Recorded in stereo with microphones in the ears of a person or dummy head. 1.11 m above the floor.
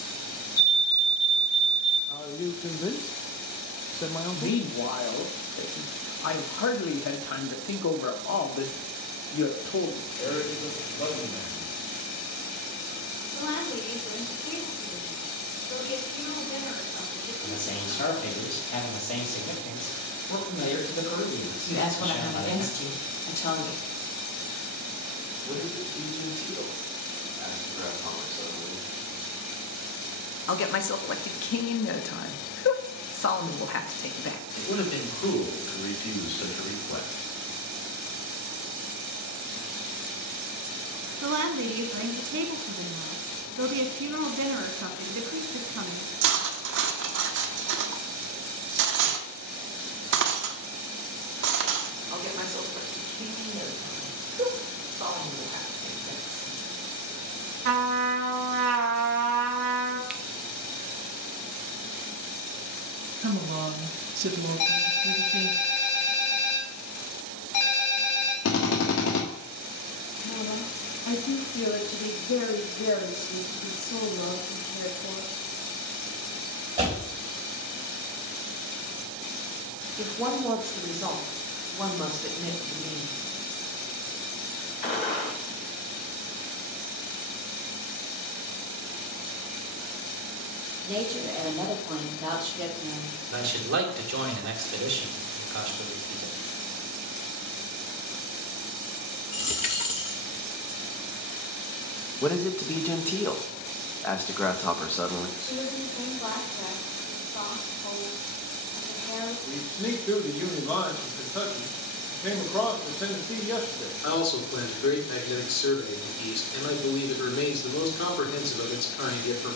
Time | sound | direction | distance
0.6 | a fire alarm | 20° left (ahead or behind) | 3 m
2.1 | a man speaking | 20° left (ahead or behind) | 0.6 m
4.3 | a man speaking | 75° left (ahead or behind) | 0.8 m
10.2 | a man speaking | 45° left (ahead or behind) | 4 m
13.3 | a woman speaking | 50° left (ahead or behind) | 4.5 m
17.4 | a man speaking | 50° left (ahead or behind) | 2 m
21.7 | a woman speaking | 60° left (ahead or behind) | 2.5 m
25.5 | a man speaking | centre (ahead or behind) | 3.5 m
30.5 | a woman speaking | 65° left (ahead or behind) | 1.0 m
34.5 | a man speaking | 75° left (ahead or behind) | 2.5 m
41.2 | a woman speaking | 75° right (ahead or behind) | 1.2 m
46.2 | cutlery clinking | 70° right (ahead or behind) | 0.9 m
52.1 | a woman speaking | 25° right (ahead or behind) | 2.5 m
57.6 | a trumpet | 55° right (ahead or behind) | 0.9 m
60.1 | a finger snap | centre (ahead or behind) | 0.7 m
63.2 | a woman speaking | 55° right (ahead or behind) | 0.9 m
64.6 | a ringtone | 65° left (ahead or behind) | 3.5 m
68.5 | a drill | 80° left | 1.6 m
70.2 | a woman speaking | 65° left (ahead or behind) | 1.7 m
76.8 | a door slam | 20° right (ahead or behind) | 3 m
80.0 | a woman speaking | centre (ahead or behind) | 2 m
84.8 | a gunshot | 35° left (ahead or behind) | 2.5 m
90.8 | a woman speaking | 5° right (ahead or behind) | 3 m
93.3 | a man speaking | 70° right (ahead or behind) | 1.7 m
99.3 | a dropped coin | 40° left (ahead or behind) | 0.5 m
102.2 | a man speaking | 15° left (ahead or behind) | 1.0 m
105.4 | a woman speaking | 50° left (ahead or behind) | 4 m
109.5 | a man speaking | 10° left (ahead or behind) | 1.9 m
114.0 | a man speaking | 80° left | 2.5 m